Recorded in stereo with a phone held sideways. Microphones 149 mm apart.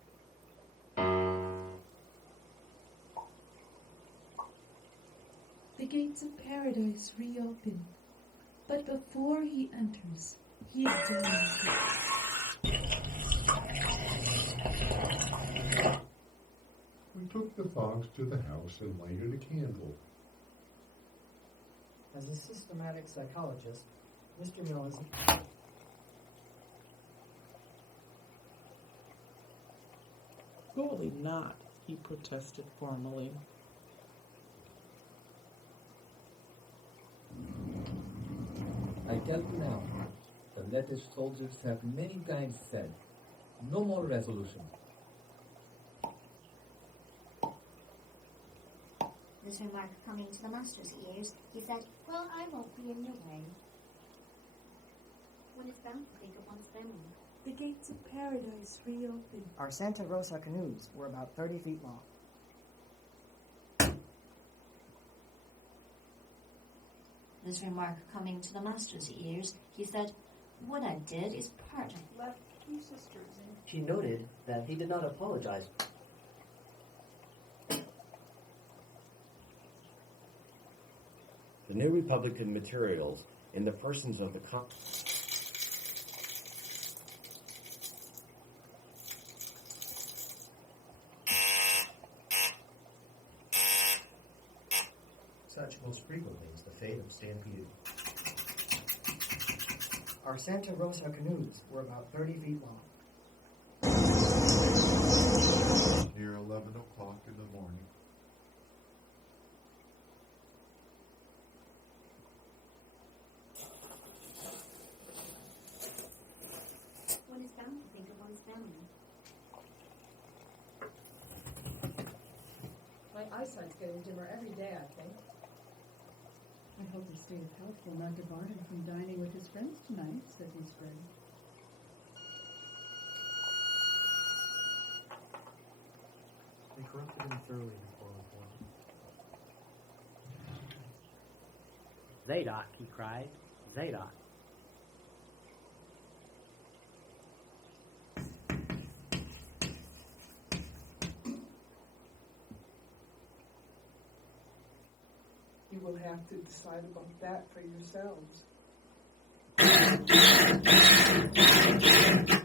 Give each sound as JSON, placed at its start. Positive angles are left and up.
{"t": 1.0, "sound": "a piano", "side_deg": 50, "distance_m": 2.5}
{"t": 3.2, "sound": "a pop", "side_deg": 70, "distance_m": 1.4}
{"t": 5.8, "sound": "a woman speaking", "side_deg": 85, "distance_m": 1.1}
{"t": 10.8, "sound": "breaking glass", "side_deg": -15, "distance_m": 0.9}
{"t": 12.6, "sound": "chewing", "side_deg": -65, "distance_m": 0.9}
{"t": 17.1, "sound": "a man speaking", "side_deg": 30, "distance_m": 1.8}
{"t": 22.1, "sound": "a man speaking", "side_deg": 55, "distance_m": 1.6}
{"t": 25.1, "sound": "tearing paper", "side_deg": 10, "distance_m": 0.7}
{"t": 30.8, "sound": "a woman speaking", "side_deg": 40, "distance_m": 0.5}
{"t": 37.3, "sound": "snoring", "side_deg": 70, "distance_m": 1.6}
{"t": 39.1, "sound": "a man speaking", "side_deg": -35, "distance_m": 1.1}
{"t": 46.0, "sound": "a pop", "side_deg": -55, "distance_m": 0.5}
{"t": 49.4, "sound": "a woman speaking", "side_deg": 55, "distance_m": 2.0}
{"t": 52.1, "sound": "a woman speaking", "side_deg": 30, "distance_m": 2.5}
{"t": 55.5, "sound": "a woman speaking", "side_deg": 50, "distance_m": 1.6}
{"t": 57.5, "sound": "a woman speaking", "side_deg": -15, "distance_m": 1.1}
{"t": 59.6, "sound": "a man speaking", "side_deg": 25, "distance_m": 0.5}
{"t": 63.8, "sound": "a door slam", "side_deg": 20, "distance_m": 1.5}
{"t": 67.4, "sound": "a woman speaking", "side_deg": 55, "distance_m": 2.5}
{"t": 72.1, "sound": "a woman speaking", "side_deg": 20, "distance_m": 1.4}
{"t": 73.7, "sound": "a man speaking", "side_deg": 55, "distance_m": 2.0}
{"t": 75.8, "sound": "a clap", "side_deg": 25, "distance_m": 0.7}
{"t": 77.7, "sound": "a snare drum", "side_deg": 55, "distance_m": 1.8}
{"t": 81.7, "sound": "a man speaking", "side_deg": -60, "distance_m": 0.6}
{"t": 84.7, "sound": "crumpling", "side_deg": -45, "distance_m": 1.5}
{"t": 91.3, "sound": "a doorbell", "side_deg": 50, "distance_m": 1.7}
{"t": 95.5, "sound": "a man speaking", "side_deg": 65, "distance_m": 1.5}
{"t": 97.8, "sound": "scissors", "side_deg": 25, "distance_m": 2.0}
{"t": 100.2, "sound": "a man speaking", "side_deg": 65, "distance_m": 1.4}
{"t": 103.8, "sound": "a bird", "side_deg": 20, "distance_m": 0.7}
{"t": 106.1, "sound": "a man speaking", "side_deg": 30, "distance_m": 1.5}
{"t": 113.5, "sound": "footsteps", "side_deg": 45, "distance_m": 1.9}
{"t": 117.3, "sound": "a woman speaking", "side_deg": 55, "distance_m": 1.5}
{"t": 120.8, "sound": "footsteps", "side_deg": 10, "distance_m": 1.4}
{"t": 123.1, "sound": "a woman speaking", "side_deg": 25, "distance_m": 1.6}
{"t": 126.8, "sound": "a woman speaking", "side_deg": 75, "distance_m": 0.7}
{"t": 132.2, "sound": "a violin", "side_deg": 20, "distance_m": 0.9}
{"t": 135.1, "sound": "a running tap", "side_deg": 15, "distance_m": 1.1}
{"t": 136.8, "sound": "a man speaking", "side_deg": -20, "distance_m": 1.0}
{"t": 140.2, "sound": "a drawer", "side_deg": 30, "distance_m": 2.5}
{"t": 142.2, "sound": "a man speaking", "side_deg": -10, "distance_m": 0.5}
{"t": 148.2, "sound": "writing", "side_deg": -20, "distance_m": 0.9}
{"t": 151.2, "sound": "a splash", "side_deg": 35, "distance_m": 2.0}
{"t": 155.7, "sound": "a woman speaking", "side_deg": 40, "distance_m": 2.5}
{"t": 159.6, "sound": "a drill", "side_deg": 40, "distance_m": 1.4}